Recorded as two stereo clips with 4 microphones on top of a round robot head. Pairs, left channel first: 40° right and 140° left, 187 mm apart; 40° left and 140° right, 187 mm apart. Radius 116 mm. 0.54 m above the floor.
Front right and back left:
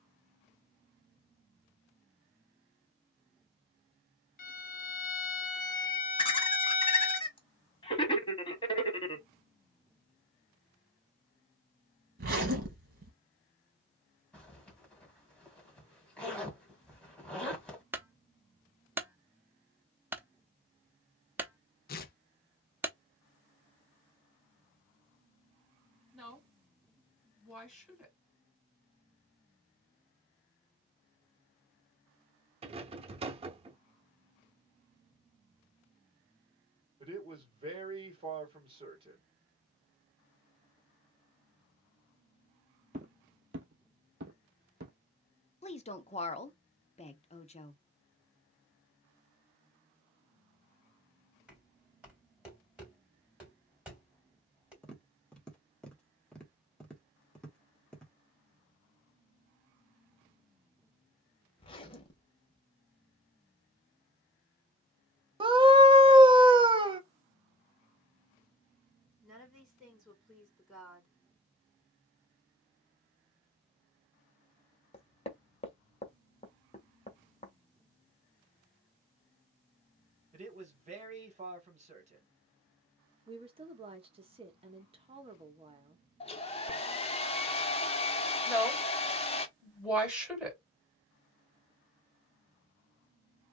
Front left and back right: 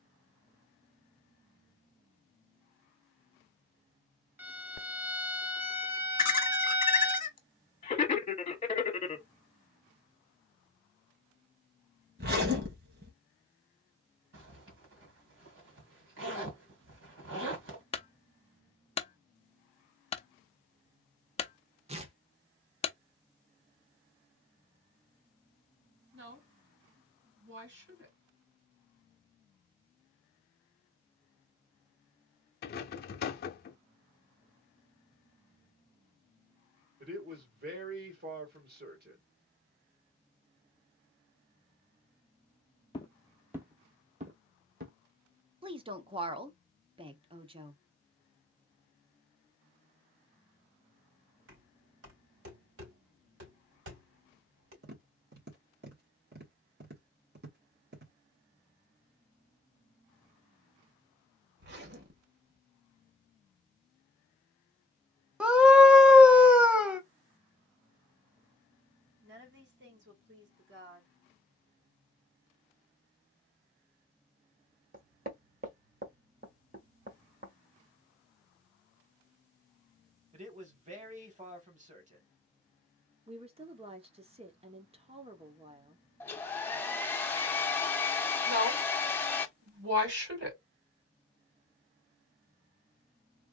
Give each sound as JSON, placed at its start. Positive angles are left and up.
{"t": 4.4, "sound": "a violin", "azimuth_deg": -60, "distance_m": 0.9}
{"t": 6.2, "sound": "laughter", "azimuth_deg": 5, "distance_m": 1.2}
{"t": 12.2, "sound": "a zipper", "azimuth_deg": 180, "distance_m": 1.9}
{"t": 14.3, "sound": "a zipper", "azimuth_deg": -125, "distance_m": 1.9}
{"t": 17.9, "sound": "a clunk", "azimuth_deg": 70, "distance_m": 0.6}
{"t": 21.9, "sound": "tearing paper", "azimuth_deg": -80, "distance_m": 0.7}
{"t": 26.1, "sound": "a woman speaking", "azimuth_deg": -130, "distance_m": 3.0}
{"t": 32.6, "sound": "a rattle", "azimuth_deg": 80, "distance_m": 0.7}
{"t": 37.0, "sound": "a man speaking", "azimuth_deg": -160, "distance_m": 2.0}
{"t": 42.9, "sound": "footsteps", "azimuth_deg": 100, "distance_m": 0.6}
{"t": 45.6, "sound": "a woman speaking", "azimuth_deg": -85, "distance_m": 0.9}
{"t": 51.5, "sound": "knocking", "azimuth_deg": -135, "distance_m": 2.5}
{"t": 54.8, "sound": "tapping", "azimuth_deg": -125, "distance_m": 1.7}
{"t": 61.6, "sound": "a zipper", "azimuth_deg": -105, "distance_m": 1.0}
{"t": 65.4, "sound": "a scream", "azimuth_deg": 145, "distance_m": 0.9}
{"t": 69.2, "sound": "a woman speaking", "azimuth_deg": -130, "distance_m": 2.5}
{"t": 74.9, "sound": "knocking", "azimuth_deg": -100, "distance_m": 1.4}
{"t": 80.3, "sound": "a man speaking", "azimuth_deg": 180, "distance_m": 2.0}
{"t": 83.3, "sound": "a woman speaking", "azimuth_deg": 180, "distance_m": 1.3}
{"t": 86.2, "sound": "a hair dryer", "azimuth_deg": -30, "distance_m": 0.8}
{"t": 88.5, "sound": "a woman speaking", "azimuth_deg": -135, "distance_m": 2.5}